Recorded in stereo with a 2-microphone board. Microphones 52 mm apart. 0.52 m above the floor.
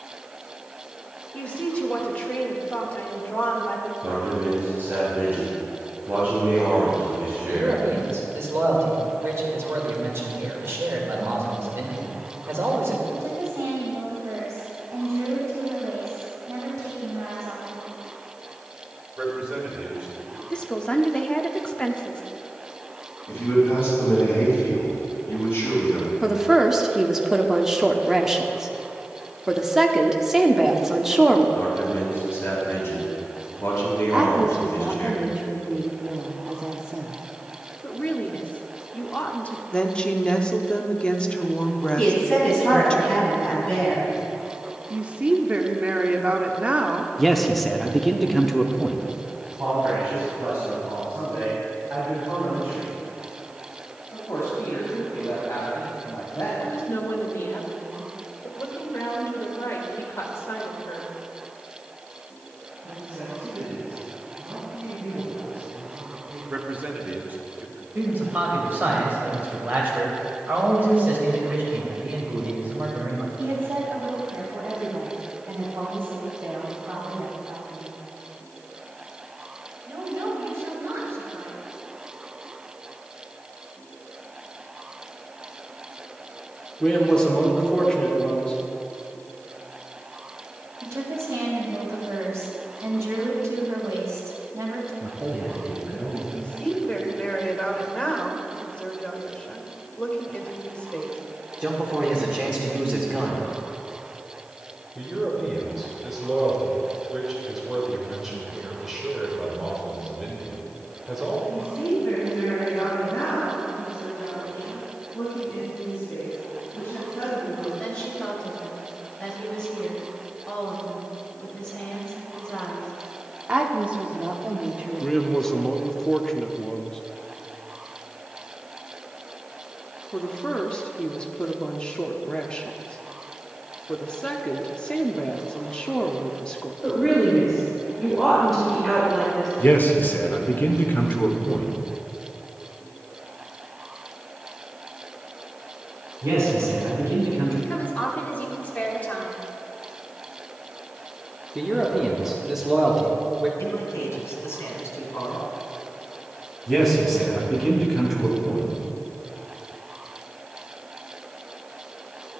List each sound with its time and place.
1.3 s a woman speaking: 25° left (ahead or behind), 1.9 m
4.0 s a man speaking: 40° right (ahead or behind), 3.5 m
7.5 s a man speaking: 55° right (ahead or behind), 2 m
13.1 s a woman speaking: 70° right (ahead or behind), 3 m
19.2 s a man speaking: 25° right (ahead or behind), 2.5 m
20.5 s a woman speaking: 20° left (ahead or behind), 0.7 m
23.3 s a man speaking: 40° left (ahead or behind), 4 m
26.2 s a woman speaking: 10° right (ahead or behind), 0.8 m
31.6 s a man speaking: 45° left (ahead or behind), 4 m
34.1 s a woman speaking: 15° right (ahead or behind), 1.0 m
37.8 s a woman speaking: 30° left (ahead or behind), 0.9 m
39.7 s a woman speaking: 20° left (ahead or behind), 0.7 m
42.0 s a woman speaking: 15° left (ahead or behind), 3.5 m
44.9 s a woman speaking: 25° right (ahead or behind), 0.8 m
47.2 s a man speaking: 5° left (ahead or behind), 0.7 m
49.6 s a man speaking: 30° right (ahead or behind), 4 m
54.1 s a man speaking: 65° left (ahead or behind), 2.5 m
56.6 s a woman speaking: 55° left (ahead or behind), 1.7 m
62.8 s a man speaking: 30° right (ahead or behind), 4 m
66.5 s a man speaking: 30° right (ahead or behind), 1.1 m
68.0 s a man speaking: 35° right (ahead or behind), 2.5 m
73.4 s a woman speaking: 45° right (ahead or behind), 3 m
79.9 s a woman speaking: 60° right (ahead or behind), 3 m
86.8 s a man speaking: 15° left (ahead or behind), 1.6 m
90.8 s a woman speaking: 65° right (ahead or behind), 3 m
95.0 s a man speaking: 30° right (ahead or behind), 2 m
96.3 s a woman speaking: 20° left (ahead or behind), 1.5 m
101.6 s a man speaking: 15° right (ahead or behind), 1.7 m
105.0 s a man speaking: 10° right (ahead or behind), 1.6 m
111.5 s a woman speaking: 50° left (ahead or behind), 3.5 m
117.8 s a woman speaking: 20° left (ahead or behind), 3 m
123.5 s a woman speaking: 25° right (ahead or behind), 1.0 m
125.0 s a man speaking: 10° left (ahead or behind), 0.7 m
130.1 s a woman speaking: 20° left (ahead or behind), 0.7 m
136.8 s a woman speaking: centre (ahead or behind), 1.7 m
139.6 s a man speaking: 35° left (ahead or behind), 1.2 m
146.2 s a man speaking: 65° right (ahead or behind), 4 m
147.7 s a woman speaking: 30° left (ahead or behind), 1.4 m
151.6 s a man speaking: 10° right (ahead or behind), 1.0 m
153.6 s a man speaking: 60° left (ahead or behind), 2.5 m
156.7 s a man speaking: centre (ahead or behind), 3 m